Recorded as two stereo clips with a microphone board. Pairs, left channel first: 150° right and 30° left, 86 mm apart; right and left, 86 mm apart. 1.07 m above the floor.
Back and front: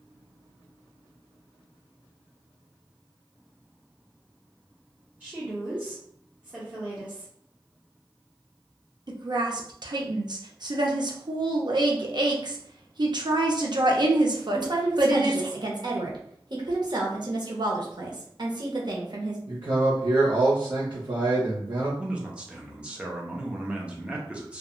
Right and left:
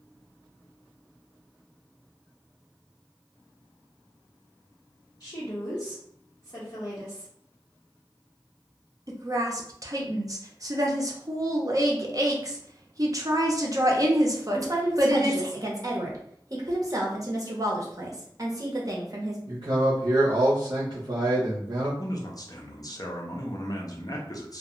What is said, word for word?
She does, said Philetus. The grasp tightens so that his whole leg aches. He tries to draw in his foot, but, but it is against Edward. He could put himself into Mister Walder's place and see the thing from his... You come up here all sanctified and venerable. One does not stand in ceremony when a man's neck is at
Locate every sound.
5.2 s a woman speaking: 40° right, 1.1 m
9.1 s a woman speaking: 50° left, 0.6 m
14.5 s a woman speaking: 50° left, 0.8 m
19.5 s a man speaking: 60° left, 0.7 m
22.0 s a man speaking: 45° right, 0.6 m